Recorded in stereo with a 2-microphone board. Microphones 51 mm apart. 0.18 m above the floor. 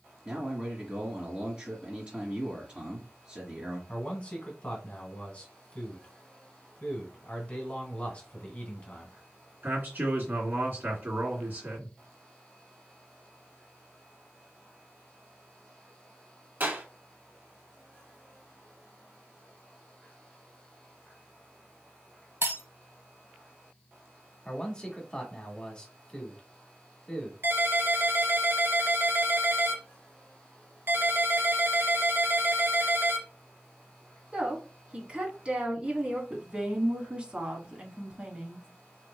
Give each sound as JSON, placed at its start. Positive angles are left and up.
{"t": 0.2, "sound": "a man speaking", "side_deg": -25, "distance_m": 1.1}
{"t": 3.9, "sound": "a man speaking", "side_deg": 25, "distance_m": 1.3}
{"t": 9.6, "sound": "a man speaking", "side_deg": -45, "distance_m": 2.0}
{"t": 16.6, "sound": "a clap", "side_deg": -45, "distance_m": 1.3}
{"t": 22.4, "sound": "breaking glass", "side_deg": -60, "distance_m": 1.2}
{"t": 24.4, "sound": "a man speaking", "side_deg": 20, "distance_m": 1.1}
{"t": 27.4, "sound": "a ringtone", "side_deg": -55, "distance_m": 1.6}
{"t": 34.3, "sound": "a woman speaking", "side_deg": -25, "distance_m": 1.4}
{"t": 36.3, "sound": "a woman speaking", "side_deg": -25, "distance_m": 1.2}